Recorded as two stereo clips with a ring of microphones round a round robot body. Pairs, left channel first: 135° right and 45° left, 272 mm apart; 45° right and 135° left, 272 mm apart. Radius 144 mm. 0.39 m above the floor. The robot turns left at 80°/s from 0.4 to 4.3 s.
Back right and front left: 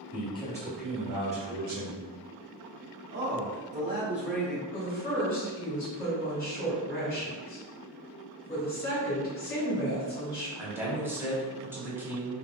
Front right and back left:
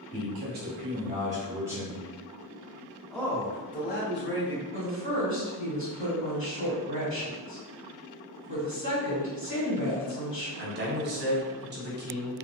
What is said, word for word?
The text appealing knowledge towards him. Oh, the lad was ready to... For the first, he was put on short rations. For the second, sand baths on sh... And Daniel said unto the king,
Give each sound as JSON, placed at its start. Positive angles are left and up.
{"t": 0.1, "sound": "a man speaking", "azimuth_deg": 165, "distance_m": 1.2}
{"t": 3.1, "sound": "a man speaking", "azimuth_deg": 45, "distance_m": 0.9}
{"t": 4.7, "sound": "a woman speaking", "azimuth_deg": -95, "distance_m": 1.8}
{"t": 10.6, "sound": "a man speaking", "azimuth_deg": 125, "distance_m": 0.9}